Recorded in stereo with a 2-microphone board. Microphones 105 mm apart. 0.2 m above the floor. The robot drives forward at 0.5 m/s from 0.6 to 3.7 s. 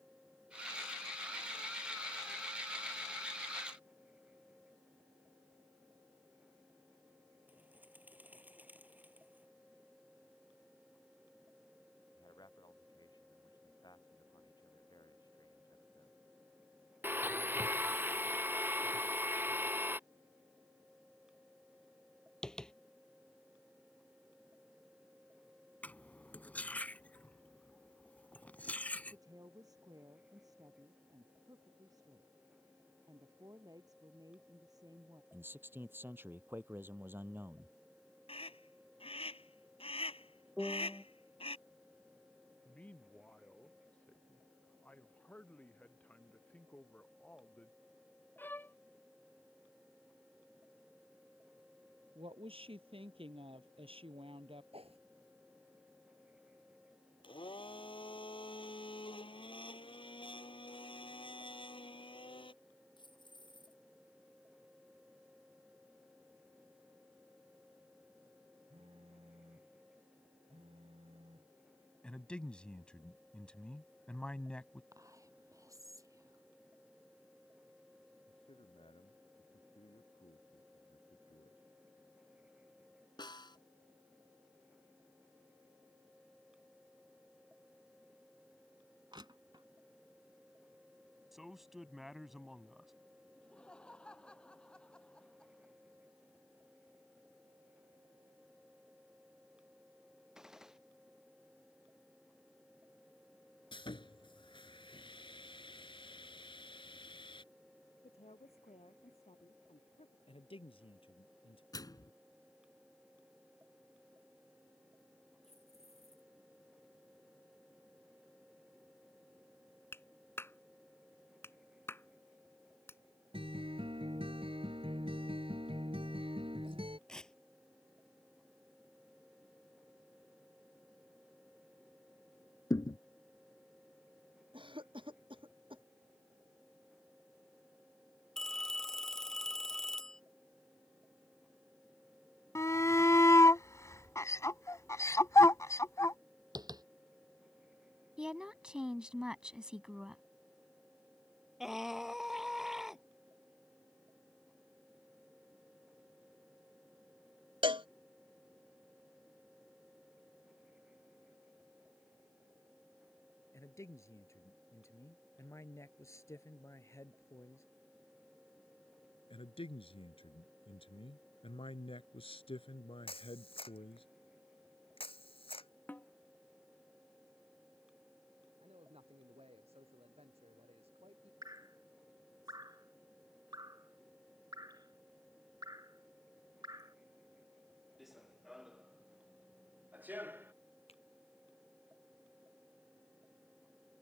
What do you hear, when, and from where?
7.5 s a bird: 15° right (ahead or behind)
12.2 s a man speaking: 40° left (ahead or behind)
17.0 s a blender: 20° right (ahead or behind)
22.4 s tapping: 5° left (ahead or behind)
25.8 s cutlery clinking: 15° left (ahead or behind)
29.1 s a woman speaking: 35° right (ahead or behind)
35.3 s a man speaking: 20° right (ahead or behind)
38.3 s a scream: 65° left (ahead or behind)
40.6 s a piano: 5° right (ahead or behind)
42.6 s a man speaking: 15° left (ahead or behind)
48.4 s a violin: 20° left (ahead or behind)
52.1 s a woman speaking: 60° right (ahead or behind)
54.7 s a whoosh: 70° right (ahead or behind)
57.2 s a blender: 55° left (ahead or behind)
63.0 s keys jangling: 50° left (ahead or behind)
68.7 s a phone buzzing: 75° right (ahead or behind)
72.0 s a man speaking: 10° left (ahead or behind)
74.9 s whispering: 30° right (ahead or behind)
78.3 s a man speaking: 60° left (ahead or behind)
83.2 s a snare drum: 45° left (ahead or behind)
89.1 s crushing: 45° right (ahead or behind)
91.3 s a man speaking: centre (ahead or behind)
93.4 s laughter: 10° left (ahead or behind)
100.3 s a gunshot: 5° right (ahead or behind)
103.7 s sawing: 55° left (ahead or behind)
108.0 s a woman speaking: 80° left
110.3 s a man speaking: 60° left (ahead or behind)
111.7 s a microwave: 40° left (ahead or behind)
115.4 s keys jangling: 85° left
119.9 s a clap: 25° left (ahead or behind)
123.3 s a guitar: 65° right (ahead or behind)
127.1 s tearing paper: 5° left (ahead or behind)
132.7 s a thud: 35° left (ahead or behind)
134.5 s a cough: 55° right (ahead or behind)
138.4 s a phone ringing: 5° left (ahead or behind)
142.6 s a shout: 30° left (ahead or behind)
146.6 s tapping: 40° right (ahead or behind)
148.2 s a woman speaking: 10° right (ahead or behind)
151.6 s a scream: 5° right (ahead or behind)
157.6 s a cowbell: 60° right (ahead or behind)
163.5 s a man speaking: 30° left (ahead or behind)
169.3 s a man speaking: 60° left (ahead or behind)
173.1 s a camera shutter: 60° left (ahead or behind)
175.9 s a snare drum: 15° left (ahead or behind)
178.6 s a man speaking: 70° right (ahead or behind)
181.4 s dripping: 40° right (ahead or behind)
188.0 s running footsteps: centre (ahead or behind); by 190.5 s 20° right (ahead or behind)
190.9 s a finger snap: 80° left